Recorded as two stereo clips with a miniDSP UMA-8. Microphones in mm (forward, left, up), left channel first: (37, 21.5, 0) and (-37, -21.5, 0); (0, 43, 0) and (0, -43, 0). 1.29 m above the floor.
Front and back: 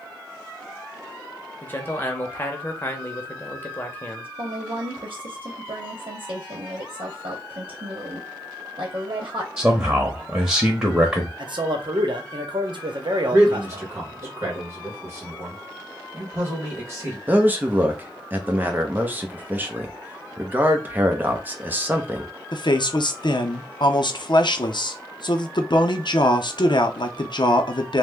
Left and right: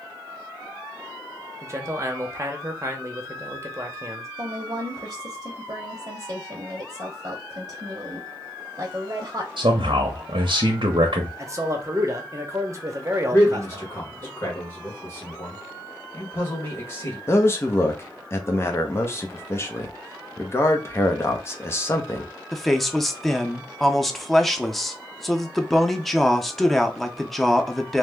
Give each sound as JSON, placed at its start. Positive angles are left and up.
{"t": 1.6, "sound": "a man speaking", "azimuth_deg": -35, "distance_m": 0.6}
{"t": 4.4, "sound": "a woman speaking", "azimuth_deg": -135, "distance_m": 0.8}
{"t": 9.6, "sound": "a man speaking", "azimuth_deg": -80, "distance_m": 0.7}
{"t": 11.4, "sound": "a man speaking", "azimuth_deg": -140, "distance_m": 0.8}
{"t": 13.3, "sound": "a man speaking", "azimuth_deg": 150, "distance_m": 1.4}
{"t": 17.3, "sound": "a man speaking", "azimuth_deg": 145, "distance_m": 0.7}
{"t": 22.5, "sound": "a man speaking", "azimuth_deg": 0, "distance_m": 0.5}